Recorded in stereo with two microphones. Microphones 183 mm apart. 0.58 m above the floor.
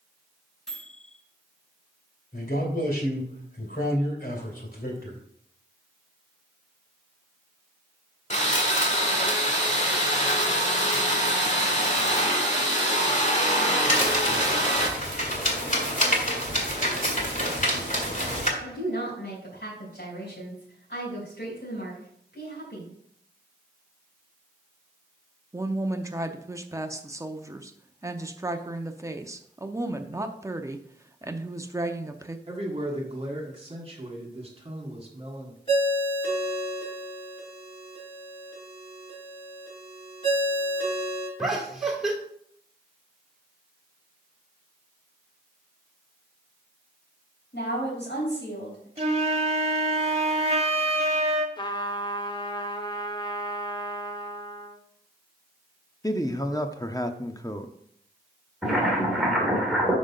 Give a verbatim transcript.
May God bless you and crown your efforts with victory. I do not make a pack of gyrations. I go straight to the mark. Be happy. One woman tried to push past the soldiers and to strike her in the face. A woman, not thirty, and who was dragging a pick. Everywhere the glare accentuated this toneless melody. Now it was unsealed. Kitty hung up her hat and coat.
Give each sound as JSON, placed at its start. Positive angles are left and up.
{"t": 0.7, "sound": "a microwave", "side_deg": 0, "distance_m": 3.0}
{"t": 2.3, "sound": "a man speaking", "side_deg": 55, "distance_m": 2.5}
{"t": 8.3, "sound": "sawing", "side_deg": 40, "distance_m": 1.5}
{"t": 13.9, "sound": "a crack", "side_deg": 45, "distance_m": 1.8}
{"t": 18.6, "sound": "a woman speaking", "side_deg": 70, "distance_m": 3.0}
{"t": 25.5, "sound": "a woman speaking", "side_deg": -15, "distance_m": 0.6}
{"t": 32.5, "sound": "a man speaking", "side_deg": -30, "distance_m": 1.7}
{"t": 35.7, "sound": "a ringtone", "side_deg": 30, "distance_m": 4.0}
{"t": 41.4, "sound": "laughter", "side_deg": -5, "distance_m": 2.0}
{"t": 47.5, "sound": "a woman speaking", "side_deg": 70, "distance_m": 3.5}
{"t": 49.0, "sound": "a flute", "side_deg": -35, "distance_m": 1.1}
{"t": 51.6, "sound": "a trumpet", "side_deg": 25, "distance_m": 0.7}
{"t": 56.0, "sound": "a man speaking", "side_deg": 20, "distance_m": 0.7}
{"t": 58.6, "sound": "boiling", "side_deg": 0, "distance_m": 2.0}